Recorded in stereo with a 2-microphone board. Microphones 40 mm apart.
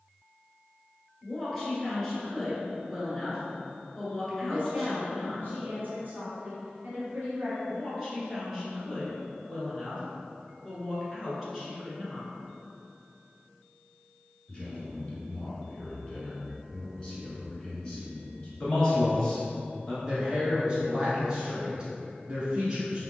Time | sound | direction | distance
1.2 | a woman speaking | 10° left (ahead or behind) | 2.0 m
4.5 | a woman speaking | 50° right (ahead or behind) | 1.8 m
7.6 | a woman speaking | 15° right (ahead or behind) | 1.6 m
14.5 | a man speaking | 20° left (ahead or behind) | 1.8 m
18.6 | a man speaking | 15° left (ahead or behind) | 1.7 m
20.1 | a man speaking | 25° right (ahead or behind) | 1.2 m